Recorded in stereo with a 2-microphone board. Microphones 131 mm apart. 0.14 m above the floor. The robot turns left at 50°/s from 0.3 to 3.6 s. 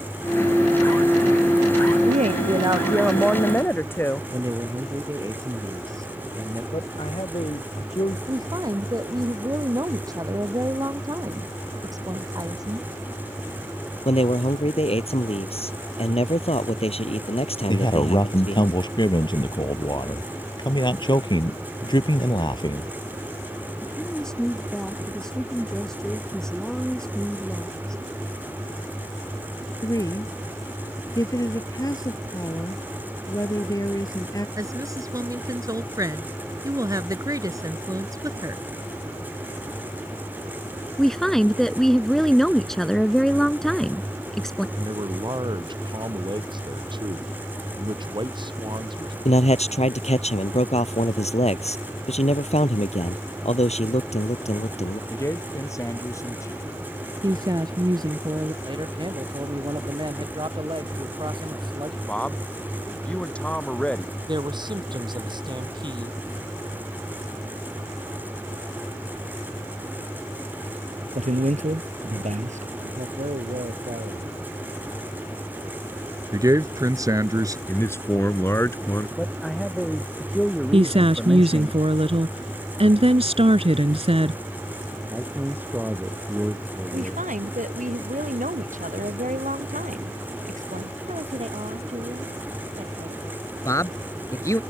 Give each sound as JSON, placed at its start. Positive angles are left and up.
{"t": 2.0, "sound": "a woman speaking", "azimuth_deg": -115}
{"t": 4.3, "sound": "a man speaking", "side_deg": -25}
{"t": 6.7, "sound": "a man speaking", "side_deg": 40}
{"t": 8.3, "sound": "a woman speaking", "side_deg": -25}
{"t": 14.1, "sound": "a man speaking", "side_deg": 45}
{"t": 17.7, "sound": "a man speaking", "side_deg": 35}
{"t": 23.8, "sound": "a woman speaking", "side_deg": 5}
{"t": 29.8, "sound": "a woman speaking", "side_deg": 25}
{"t": 34.6, "sound": "a woman speaking", "side_deg": -25}
{"t": 41.0, "sound": "a woman speaking", "side_deg": 5}
{"t": 44.8, "sound": "a man speaking", "side_deg": -35}
{"t": 49.2, "sound": "a man speaking", "side_deg": 50}
{"t": 55.1, "sound": "a man speaking", "side_deg": 20}
{"t": 57.2, "sound": "a woman speaking", "side_deg": -30}
{"t": 58.6, "sound": "a man speaking", "side_deg": -35}
{"t": 62.1, "sound": "a man speaking", "side_deg": 10}
{"t": 64.3, "sound": "a man speaking", "side_deg": -35}
{"t": 71.2, "sound": "a man speaking", "side_deg": -60}
{"t": 72.8, "sound": "a man speaking", "side_deg": -60}
{"t": 76.3, "sound": "a man speaking", "side_deg": -25}
{"t": 77.7, "sound": "a man speaking", "side_deg": 20}
{"t": 79.2, "sound": "a man speaking", "side_deg": 5}
{"t": 80.7, "sound": "a woman speaking", "side_deg": -45}
{"t": 85.1, "sound": "a man speaking", "side_deg": -15}
{"t": 86.9, "sound": "a woman speaking", "side_deg": -70}
{"t": 91.0, "sound": "a woman speaking", "side_deg": -50}
{"t": 93.7, "sound": "a man speaking", "side_deg": 25}